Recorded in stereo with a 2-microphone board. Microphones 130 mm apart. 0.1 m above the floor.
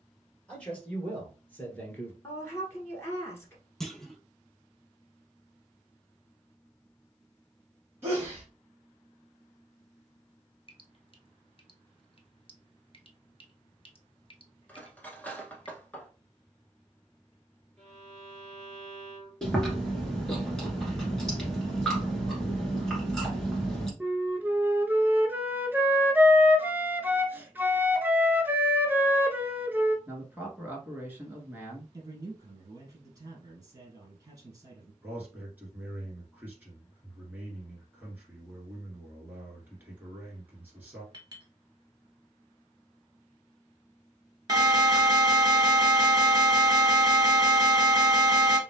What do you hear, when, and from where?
0.5 s a man speaking: 10° left (ahead or behind), 2.0 m; by 2.1 s 15° left (ahead or behind), 1.3 m
2.2 s a woman speaking: 20° left (ahead or behind), 1.2 m
3.8 s a clunk: 5° left (ahead or behind), 0.6 m
8.0 s a sneeze: 20° right (ahead or behind), 1.5 m
10.7 s dripping: 45° left (ahead or behind), 0.6 m
14.7 s cutlery clinking: 10° left (ahead or behind), 0.9 m
17.8 s a violin: 10° left (ahead or behind), 1.7 m
19.4 s chewing: 5° left (ahead or behind), 1.6 m
24.0 s a flute: 15° right (ahead or behind), 0.5 m
30.1 s a man speaking: 15° right (ahead or behind), 1.1 m
31.9 s a man speaking: 25° right (ahead or behind), 2.5 m
35.0 s a man speaking: 15° right (ahead or behind), 1.7 m
41.1 s a clink: 30° right (ahead or behind), 1.6 m
44.5 s an alarm: 30° right (ahead or behind), 1.1 m